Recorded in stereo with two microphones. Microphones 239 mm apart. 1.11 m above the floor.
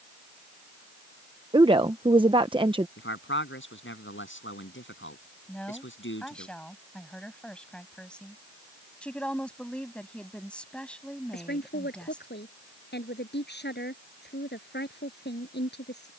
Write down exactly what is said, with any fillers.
Udo, who was about to enter... If our progress was nevertheless slow and difficult, no, this was due to I the... shall. I heard her first, cried Percy. She could almost believe that he had been specially made. I sprang forward quickly, and with a deep shudder threw the frightful thing into the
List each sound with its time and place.
1.5 s a woman speaking: 20° right (ahead or behind)
3.0 s a man speaking: 55° left (ahead or behind)
5.5 s a woman speaking: 5° left (ahead or behind)
9.0 s a woman speaking: 5° left (ahead or behind)
11.3 s a woman speaking: 45° left (ahead or behind)